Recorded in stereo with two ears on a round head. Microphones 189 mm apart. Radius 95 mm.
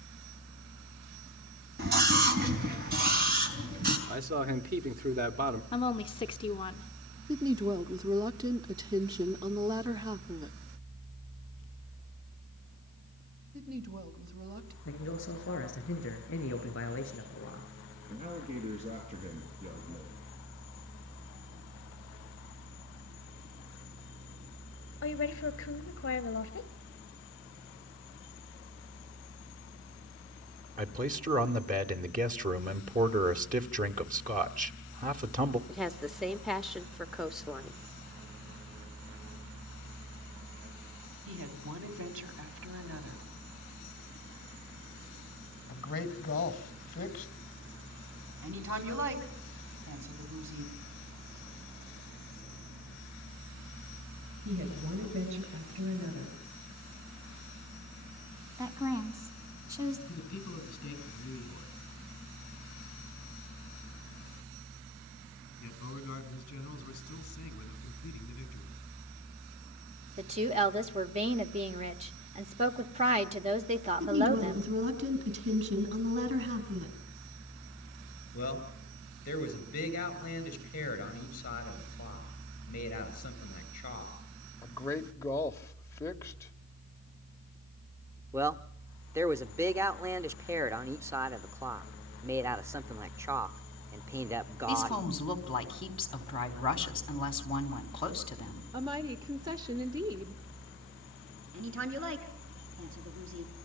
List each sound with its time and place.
1.8 s a scream: 50° right (ahead or behind), 4 m; by 4.0 s 45° right (ahead or behind), 6.5 m
4.1 s a man speaking: 40° right (ahead or behind), 1.3 m
5.7 s a woman speaking: 25° left (ahead or behind), 1.1 m
7.3 s a woman speaking: 20° right (ahead or behind), 0.8 m
13.5 s a woman speaking: 50° right (ahead or behind), 3 m
14.8 s a man speaking: 60° left (ahead or behind), 8.5 m
18.1 s a man speaking: 30° right (ahead or behind), 5 m
25.0 s a woman speaking: 65° left (ahead or behind), 1.9 m
30.8 s a man speaking: 40° right (ahead or behind), 1.5 m
35.7 s a woman speaking: centre (ahead or behind), 1.0 m
41.3 s a woman speaking: 70° right (ahead or behind), 3.5 m
45.7 s a man speaking: 45° left (ahead or behind), 3 m
48.4 s a woman speaking: 70° right (ahead or behind), 3.5 m
54.5 s a woman speaking: 70° right (ahead or behind), 8 m
58.6 s a woman speaking: 15° right (ahead or behind), 3 m
60.1 s a man speaking: 45° left (ahead or behind), 5 m
65.6 s a man speaking: 55° left (ahead or behind), 3.5 m
70.2 s a woman speaking: 30° right (ahead or behind), 1.5 m
74.0 s a woman speaking: 60° right (ahead or behind), 5 m
78.3 s a man speaking: 40° left (ahead or behind), 6.5 m
84.6 s a man speaking: 15° left (ahead or behind), 1.4 m
88.3 s a man speaking: 15° right (ahead or behind), 0.7 m
94.7 s a woman speaking: 25° left (ahead or behind), 3.5 m
98.7 s a woman speaking: 20° right (ahead or behind), 1.1 m
101.5 s a woman speaking: 65° right (ahead or behind), 5 m